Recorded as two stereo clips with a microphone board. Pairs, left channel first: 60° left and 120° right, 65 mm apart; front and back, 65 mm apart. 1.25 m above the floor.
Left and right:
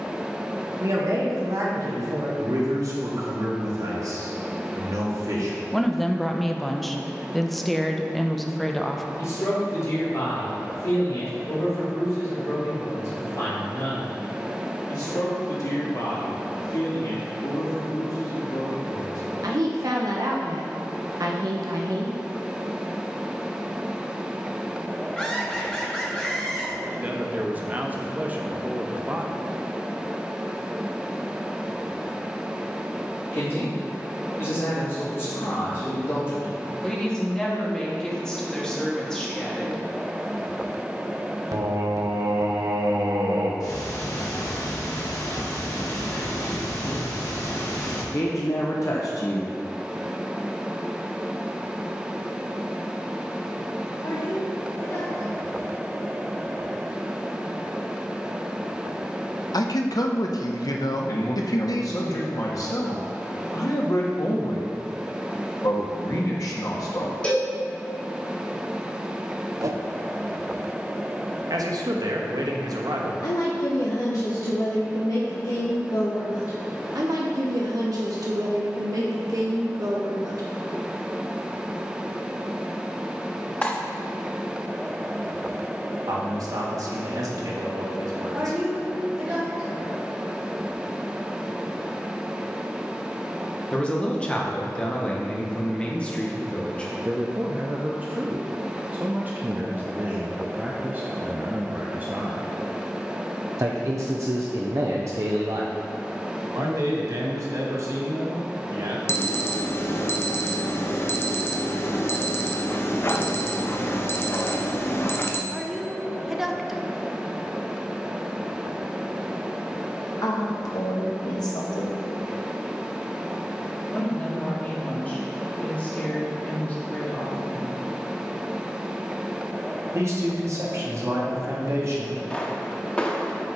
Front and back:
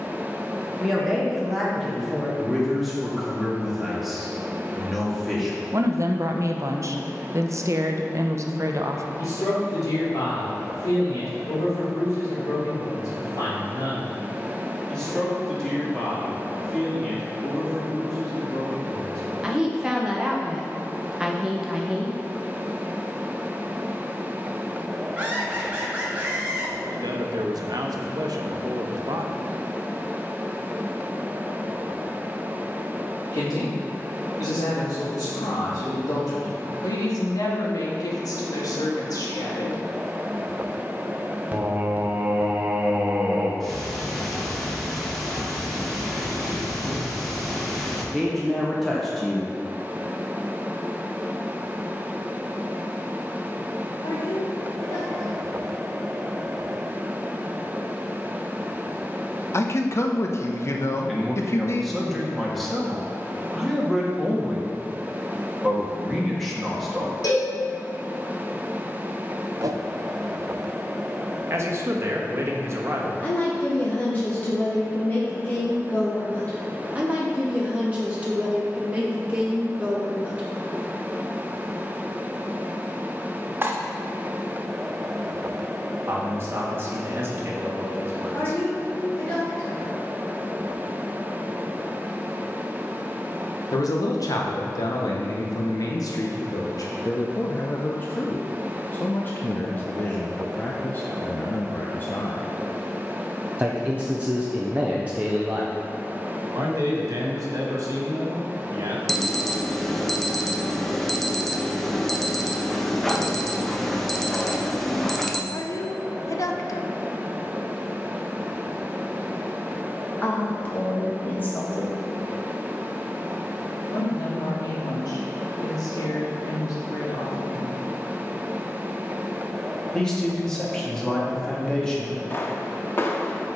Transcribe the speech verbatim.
We are ready with rapidly for rivers were covered with ice. No fish. One of them brought me a bunch, then stared and was afraid to offer. He stroked the dear body, feeling it, over for bruises and broken bones, but finding none. He stroked the dear body, feeling it, over for bruises and broken bones. I hain't found that out yet. I hain't, I hain't. Then that there was mounds of flesh in the whole of his body. Continue. Missus Adams opens her eyes with indulgent. Ladies never make gifts to their servants, she added. Pigs never touched you. I can come with you, you know, if you need subject me. Myself, I have read only of greenish nostoc. As he stood there, waiting his arrival, I might give you a hunch as to whether you can make the game go or not. I might give you a hunch as to whether you can make the game go or not. Alden stopped and seemed to hesitate while he made his words. Are you the doctor? There was a little chapel down a lane leading from the main street of the village. The reporter had looked true. So much clearer is the vision for practice than an unpracticed eye. Take instances in man's daily life. Aren't they the damnedest ever seen, though? Yeah. Are you a doctor? Ah, poor dear soul. One of them brought me a bunch, then stared and was afraid to offer them. These two conceptions lie at the foundation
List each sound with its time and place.
0.8 s a woman speaking: 90° right, 1.7 m
2.4 s a man speaking: 90° right, 2 m
5.7 s a woman speaking: 150° left, 0.7 m
9.2 s a man speaking: 30° left, 3 m
14.9 s a man speaking: 80° left, 3 m
19.4 s a woman speaking: 100° right, 0.8 m
25.1 s laughter: 130° left, 0.7 m
26.9 s a man speaking: 175° left, 0.9 m
33.3 s a woman speaking: 15° left, 2.5 m
36.8 s a woman speaking: 20° right, 1.8 m
41.5 s singing: 120° right, 0.9 m
43.6 s ticking: 85° left, 1.9 m
48.1 s a man speaking: 90° left, 0.9 m
54.0 s a woman speaking: 20° left, 1.2 m
59.5 s a man speaking: 45° left, 0.8 m
61.1 s a man speaking: 90° left, 1.3 m
67.2 s a cowbell: 10° right, 2.5 m
69.6 s a whoosh: 155° right, 0.6 m
71.5 s a man speaking: 135° right, 1.2 m
73.2 s a woman speaking: 60° left, 1.3 m
77.0 s a woman speaking: 110° right, 2 m
83.6 s cutlery clinking: 125° left, 1.2 m
86.1 s a man speaking: 130° right, 1.6 m
88.3 s a woman speaking: 40° right, 2.5 m
93.7 s a man speaking: 10° right, 1.1 m
97.0 s a man speaking: 60° right, 0.6 m
103.6 s a man speaking: 120° right, 0.7 m
106.5 s a man speaking: 150° right, 1.9 m
109.1 s an alarm: 85° left, 0.7 m
115.5 s a woman speaking: 35° right, 0.7 m
120.2 s a woman speaking: 60° left, 1.6 m
123.9 s a woman speaking: 5° right, 2 m
129.9 s a man speaking: 80° right, 1.8 m
132.3 s a pop: straight ahead, 0.8 m